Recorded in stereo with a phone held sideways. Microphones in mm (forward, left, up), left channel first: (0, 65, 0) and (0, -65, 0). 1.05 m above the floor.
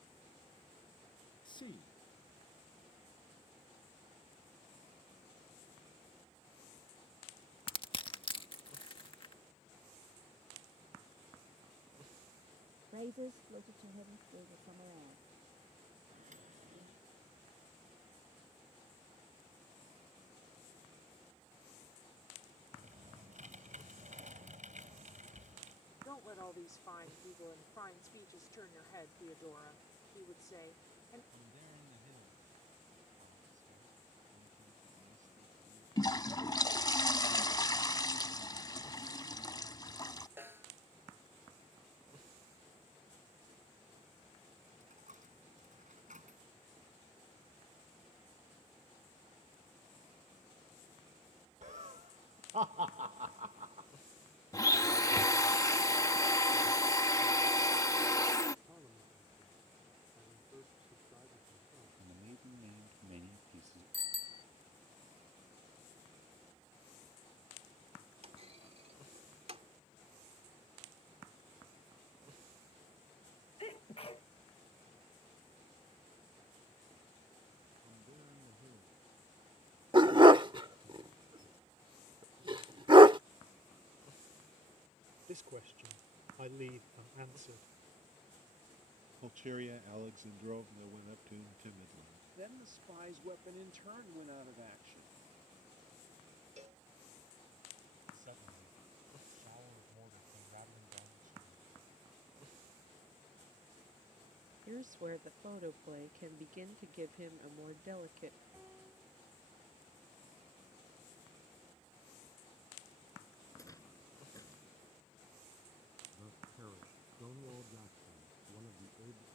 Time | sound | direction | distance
1.4 | a man speaking | 35° left (ahead or behind) | ?
7.7 | crushing | 40° left (ahead or behind) | ?
12.9 | a woman speaking | 60° right (ahead or behind) | ?
16.1 | a microwave | 70° right (ahead or behind) | ?
22.7 | typing on a keyboard | 70° right (ahead or behind) | ?
26.1 | a woman speaking | 25° left (ahead or behind) | ?
31.3 | a man speaking | 70° right (ahead or behind) | ?
36.0 | a toilet flushing | 30° left (ahead or behind) | ?
40.4 | a snare drum | 15° right (ahead or behind) | ?
44.8 | a dropped coin | 75° right (ahead or behind) | ?
51.6 | laughter | 65° right (ahead or behind) | ?
54.5 | a blender | 25° left (ahead or behind) | ?
58.6 | a man speaking | 10° right (ahead or behind) | ?
62.0 | a man speaking | 60° right (ahead or behind) | ?
63.9 | a bicycle bell | 40° right (ahead or behind) | ?
68.2 | a clunk | 55° right (ahead or behind) | ?
73.6 | a sneeze | 45° left (ahead or behind) | ?
77.8 | a man speaking | 40° right (ahead or behind) | ?
79.9 | a dog barking | 35° right (ahead or behind) | ?
85.3 | a man speaking | 75° right (ahead or behind) | ?
89.2 | a man speaking | 75° right (ahead or behind) | ?
92.4 | a woman speaking | 75° right (ahead or behind) | ?
96.6 | a cowbell | 60° right (ahead or behind) | ?
98.1 | a man speaking | 85° right | ?
104.7 | a woman speaking | 80° right | ?
108.5 | a piano | 10° right (ahead or behind) | ?
113.5 | a rattle | 25° left (ahead or behind) | ?
116.1 | a man speaking | 20° right (ahead or behind) | ?